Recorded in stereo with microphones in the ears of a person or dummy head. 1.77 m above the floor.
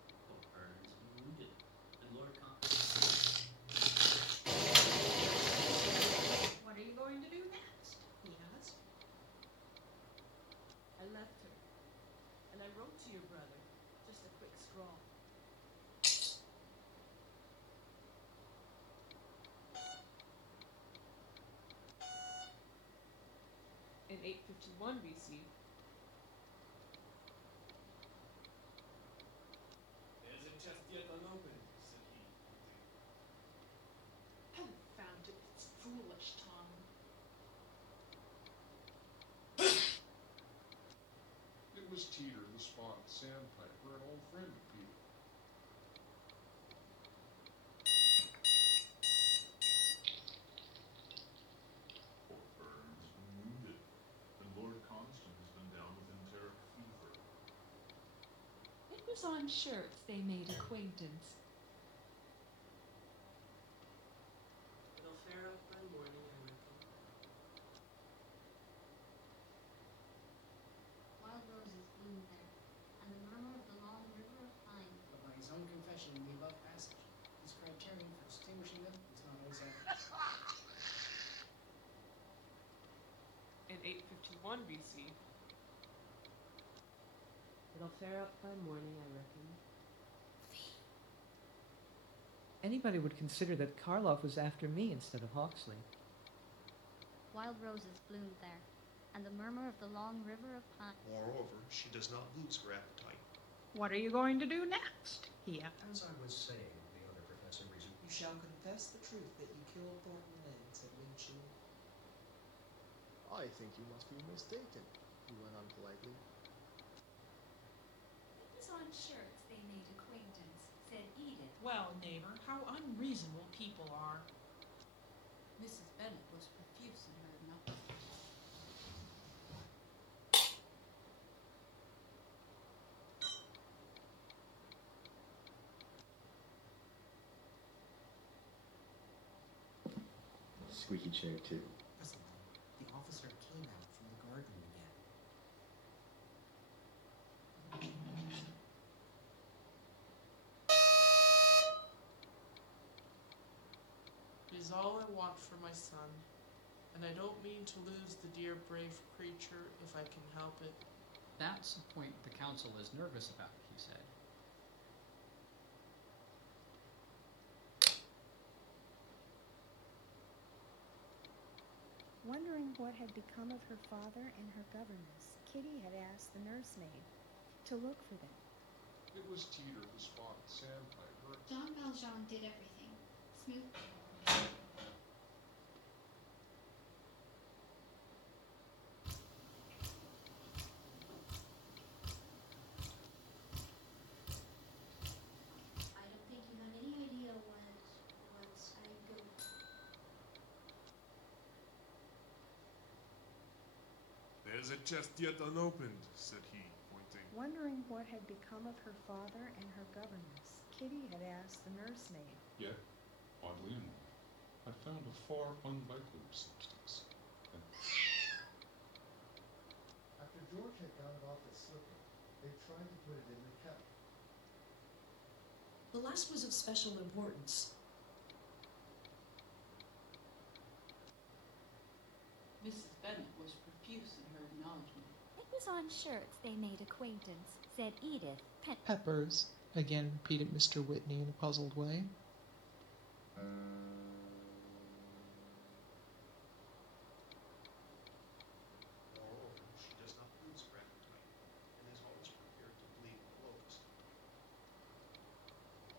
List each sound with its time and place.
0.3 s a man speaking: 90° right, 2.5 m
2.6 s crumpling: 15° right (ahead or behind), 0.7 m
4.5 s boiling: 5° right (ahead or behind), 2.5 m
6.6 s a woman speaking: 55° right (ahead or behind), 2 m
11.0 s a woman speaking: 20° right (ahead or behind), 1.8 m
16.0 s breaking glass: 15° left (ahead or behind), 0.9 m
19.7 s a doorbell: 65° left (ahead or behind), 4 m
24.1 s a woman speaking: 40° left (ahead or behind), 1.0 m
30.2 s a man speaking: 35° right (ahead or behind), 4 m
34.5 s a woman speaking: 15° right (ahead or behind), 4 m
39.6 s a sneeze: 40° left (ahead or behind), 0.8 m
41.7 s a man speaking: 25° left (ahead or behind), 3.5 m
47.9 s an alarm clock: 55° left (ahead or behind), 1.7 m
50.0 s keys jangling: 30° right (ahead or behind), 0.8 m
52.3 s a man speaking: 20° right (ahead or behind), 3 m
58.9 s a woman speaking: 30° right (ahead or behind), 1.2 m
60.5 s a clunk: 25° right (ahead or behind), 4 m
65.0 s a woman speaking: 70° right (ahead or behind), 5 m
71.2 s a woman speaking: 20° left (ahead or behind), 5.5 m
75.1 s a man speaking: 65° left (ahead or behind), 4 m
79.5 s a cough: 20° right (ahead or behind), 0.8 m
83.7 s a woman speaking: 15° left (ahead or behind), 1.3 m
87.7 s a woman speaking: 15° right (ahead or behind), 0.8 m
90.4 s whispering: 50° left (ahead or behind), 0.6 m
92.6 s a man speaking: 30° right (ahead or behind), 0.5 m
97.3 s a woman speaking: centre (ahead or behind), 0.6 m
101.0 s a man speaking: 65° left (ahead or behind), 2 m
103.7 s a woman speaking: 5° left (ahead or behind), 0.6 m
105.8 s a man speaking: 75° left (ahead or behind), 5 m
108.0 s a woman speaking: 50° right (ahead or behind), 2.5 m
113.2 s a man speaking: 25° right (ahead or behind), 1.3 m
118.4 s a woman speaking: 70° left (ahead or behind), 3.5 m
121.6 s a woman speaking: 40° left (ahead or behind), 2 m
125.6 s a woman speaking: 65° left (ahead or behind), 1.7 m
127.7 s footsteps: 35° right (ahead or behind), 3 m; by 129.6 s 15° right (ahead or behind), 5 m
130.3 s breaking glass: 25° left (ahead or behind), 1.8 m
133.2 s a clink: 10° right (ahead or behind), 0.8 m
139.8 s a squeak: 25° right (ahead or behind), 1.0 m
142.0 s a man speaking: 70° left (ahead or behind), 2.5 m
147.6 s a drawer: 5° left (ahead or behind), 3 m
150.7 s an alarm: 75° right (ahead or behind), 4.5 m
154.5 s a woman speaking: 85° left, 1.6 m
161.4 s a man speaking: 75° right (ahead or behind), 1.5 m
167.8 s a camera shutter: 65° right (ahead or behind), 0.7 m
172.2 s a woman speaking: 35° right (ahead or behind), 0.6 m
179.1 s a man speaking: 25° right (ahead or behind), 1.9 m
181.5 s a woman speaking: 35° left (ahead or behind), 3.5 m
183.7 s a door slam: 5° right (ahead or behind), 4 m
189.0 s dripping: 5° right (ahead or behind), 4.5 m
195.9 s a woman speaking: 75° right (ahead or behind), 4.5 m
199.4 s a buzzer: 15° left (ahead or behind), 1.2 m
204.4 s a man speaking: 65° left (ahead or behind), 1.4 m
207.3 s a woman speaking: centre (ahead or behind), 1.1 m
212.6 s a man speaking: 35° right (ahead or behind), 2.5 m
217.7 s a cat meowing: 40° right (ahead or behind), 1.2 m
220.2 s a man speaking: 20° left (ahead or behind), 2.5 m
225.9 s a woman speaking: 80° left, 2.5 m
232.6 s a woman speaking: centre (ahead or behind), 4 m
235.4 s a woman speaking: 25° right (ahead or behind), 0.5 m
238.8 s a woman speaking: 25° right (ahead or behind), 0.9 m
243.4 s a guitar: 10° right (ahead or behind), 2.5 m
249.1 s a man speaking: 75° left (ahead or behind), 5 m